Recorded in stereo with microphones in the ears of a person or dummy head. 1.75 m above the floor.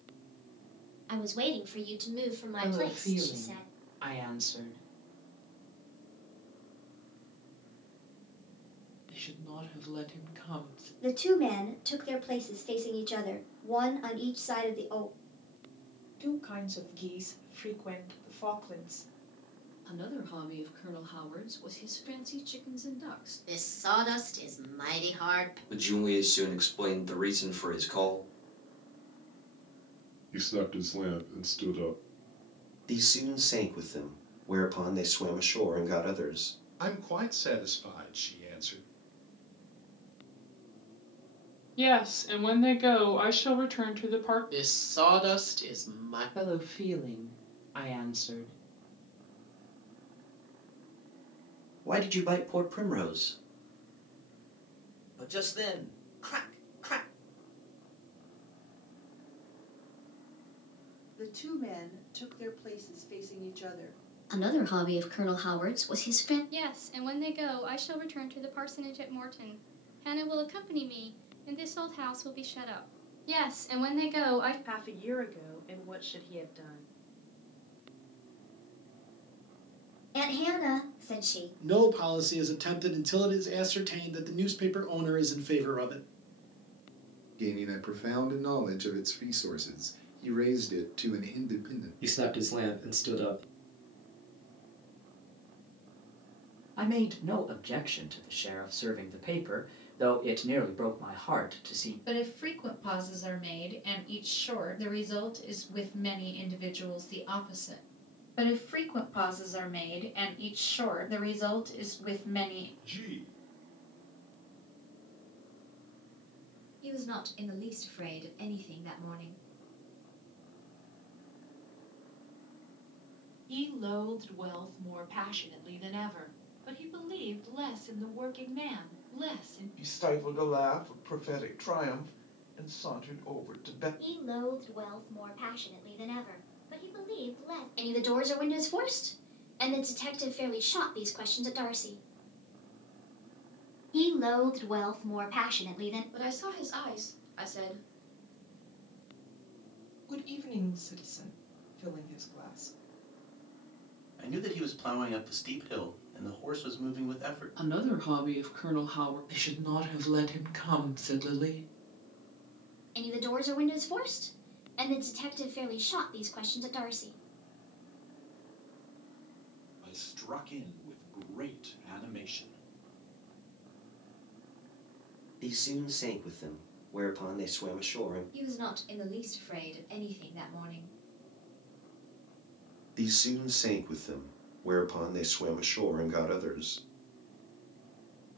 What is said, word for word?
I was waiting for you to move from my place, she said. I answered. They should not have let him come. The two men took their places facing each other, one on each side of the oak. Two kinds of geese frequent the Falklands. Another hobby of Colonel Howard's was his fancy chickens and ducks. This sawdust is mighty hard. But Julius soon explained the reason for his call. He snapped his lamp and stood up. These soon sank with them, whereupon they swam ashore and got others. I'm quite satisfied, she answered. Yes, and when they go, I shall return to the park. This sawdust is my fellow feeling, I answered. Why did you bite poor Primrose? But just then, crack, crack. The two men took their places facing each other. Another hobby of Colonel Howard's was his friend. Yes, and when they go, I shall return to the parsonage at Morton. Hannah will accompany me, and this old house will be shut up. Yes, and when they go, I... Half a year ago, and what should he have done? Aunt Hannah, said she. No policy is attempted until it is ascertained that the newspaper owner is in favor of it. Gaining a profound knowledge of its resources, he raised it to an independent... He snapped his lamp and stood up. I made no objection to the sheriff serving the paper, though it nearly broke my heart to see. But if frequent pauses are made, and each short, the result is with many individuals the opposite. But if frequent pauses are made, and each short, the result is with many... Gee. He was not in the least afraid of anything that morning. He loathed wealth more passionately than ever, but he believed less in the working man, less in... He stifled a laugh of prophetic triumph and sauntered over to Beth. He loathed wealth more passionately than ever, but he believed less... Any of the doors or windows forced? And the detective fairly shot these questions at Darcy. He loathed wealth more passionately than... But I saw his eyes, I said. Good evening, citizen, filling his glass. I knew that he was plowing up a steep hill, and the horse was moving with effort. Another hobby of Colonel Howard. They should not have let him come, said Lily. Any of the doors or windows forced? And the detective fairly shot these questions at Darcy. I struck in with great animation. These soon sank with them, whereupon they swam ashore. He was not in the least afraid of anything that morning. These soon sank with them, whereupon they swam ashore and got others.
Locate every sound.
1.1 s a woman speaking: 50° right (ahead or behind), 0.7 m; by 3.6 s 20° right (ahead or behind), 1.8 m
2.6 s a woman speaking: 30° right (ahead or behind), 1.4 m
9.1 s a woman speaking: 10° left (ahead or behind), 0.9 m
11.0 s a woman speaking: 5° left (ahead or behind), 1.3 m
16.2 s a woman speaking: 15° left (ahead or behind), 1.8 m
19.9 s a woman speaking: 25° left (ahead or behind), 1.2 m
23.5 s a woman speaking: 60° right (ahead or behind), 0.8 m
25.7 s a man speaking: 25° left (ahead or behind), 1.6 m
30.3 s a man speaking: 65° right (ahead or behind), 1.2 m
32.9 s a man speaking: 25° right (ahead or behind), 1.2 m
36.8 s a man speaking: 75° right (ahead or behind), 0.7 m
41.8 s a woman speaking: 25° left (ahead or behind), 0.8 m
44.5 s a woman speaking: 60° right (ahead or behind), 0.9 m
46.4 s a woman speaking: centre (ahead or behind), 0.6 m
51.9 s a man speaking: 20° right (ahead or behind), 1.3 m
55.2 s a man speaking: 15° left (ahead or behind), 1.6 m
61.2 s a woman speaking: 15° left (ahead or behind), 0.8 m
64.3 s a woman speaking: 85° left, 0.7 m
66.5 s a woman speaking: 65° right (ahead or behind), 0.5 m
73.3 s a woman speaking: 65° right (ahead or behind), 0.7 m
74.7 s a woman speaking: 10° left (ahead or behind), 0.8 m
80.1 s a woman speaking: 45° left (ahead or behind), 0.9 m
81.6 s a man speaking: 65° right (ahead or behind), 0.8 m
87.4 s a man speaking: 65° right (ahead or behind), 0.9 m
92.0 s a man speaking: 75° right (ahead or behind), 1.2 m
96.8 s a man speaking: 25° right (ahead or behind), 0.8 m
102.1 s a woman speaking: 30° left (ahead or behind), 1.8 m
108.4 s a woman speaking: 35° left (ahead or behind), 0.7 m
112.8 s a man speaking: 5° right (ahead or behind), 1.2 m
116.8 s a woman speaking: 65° right (ahead or behind), 1.3 m
123.5 s a woman speaking: 35° right (ahead or behind), 1.2 m
129.8 s a woman speaking: 45° left (ahead or behind), 0.7 m
134.0 s a woman speaking: 40° left (ahead or behind), 0.6 m
137.8 s a woman speaking: 15° left (ahead or behind), 1.3 m
143.9 s a woman speaking: 10° left (ahead or behind), 1.8 m
146.1 s a woman speaking: 75° right (ahead or behind), 1.1 m
150.1 s a woman speaking: 30° left (ahead or behind), 1.1 m
154.2 s a man speaking: 5° right (ahead or behind), 1.8 m
157.6 s a woman speaking: 55° right (ahead or behind), 0.7 m
159.3 s a woman speaking: 65° right (ahead or behind), 1.0 m
162.9 s a woman speaking: 15° left (ahead or behind), 0.9 m
169.8 s a man speaking: centre (ahead or behind), 1.5 m
175.4 s a man speaking: centre (ahead or behind), 0.9 m
178.3 s a woman speaking: 50° right (ahead or behind), 1.3 m
183.0 s a man speaking: 75° right (ahead or behind), 0.8 m